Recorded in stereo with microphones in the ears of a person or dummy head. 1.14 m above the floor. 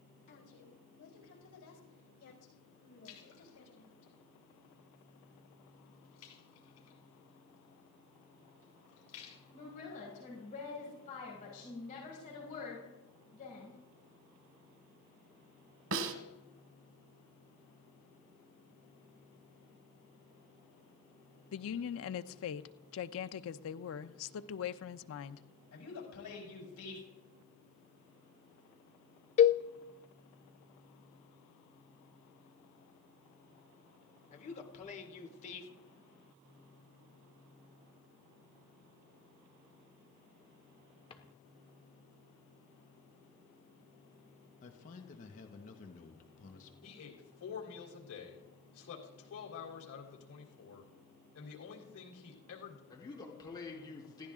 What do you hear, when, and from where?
0.3 s a woman speaking: 70° left (ahead or behind), 4.5 m; by 4.0 s 85° left, 7 m
3.0 s a splash: 85° left, 5 m
9.5 s a woman speaking: 40° left (ahead or behind), 6 m
15.9 s a snare drum: 75° right (ahead or behind), 2.0 m
21.5 s a woman speaking: 70° left (ahead or behind), 0.9 m
25.7 s a man speaking: 80° left, 7.5 m
29.4 s a cowbell: 25° left (ahead or behind), 0.5 m
34.3 s a man speaking: 35° left (ahead or behind), 3 m
41.1 s a drawer: 25° left (ahead or behind), 1.9 m
44.6 s a man speaking: 40° left (ahead or behind), 1.8 m
46.8 s a man speaking: 75° left (ahead or behind), 3.5 m
52.9 s a man speaking: 20° left (ahead or behind), 4 m